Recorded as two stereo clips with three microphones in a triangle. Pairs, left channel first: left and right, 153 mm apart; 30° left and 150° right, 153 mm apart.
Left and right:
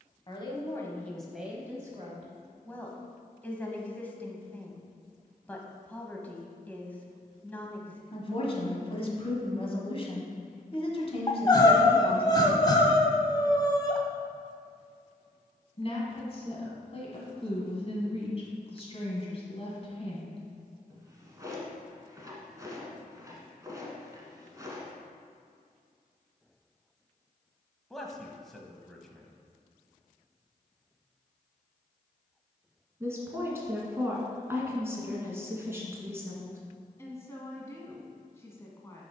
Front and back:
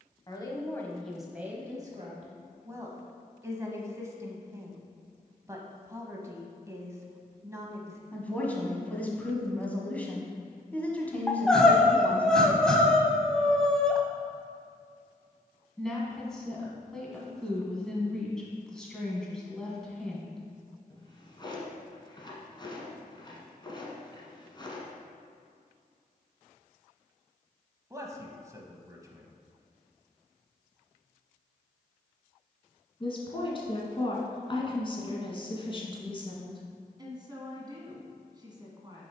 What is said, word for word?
Early in the morning he was bathed and scrubbed. Wealth is an existing thing, but poverty is non existent. Unfortunately, for this prudent resolution, his entertainers had certainly lost their attention. Nap had set a plate of food within reach of the stranger's left hand. "Bless you," said the rich man. This point, therefore, I considered as sufficient to be settled. "And so I do," she said quietly.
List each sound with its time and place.
0.3 s a woman speaking: 65° left, 1.2 m; by 2.3 s 125° right, 1.3 m
2.6 s a woman speaking: 160° left, 1.1 m
8.1 s a woman speaking: 105° left, 1.5 m
11.3 s crying: 110° left, 0.9 m
15.8 s a woman speaking: 115° left, 1.9 m
20.9 s a drawer: 25° right, 1.4 m
27.9 s a man speaking: 175° left, 1.0 m
33.0 s a woman speaking: 20° right, 1.8 m
37.0 s a woman speaking: 155° left, 1.6 m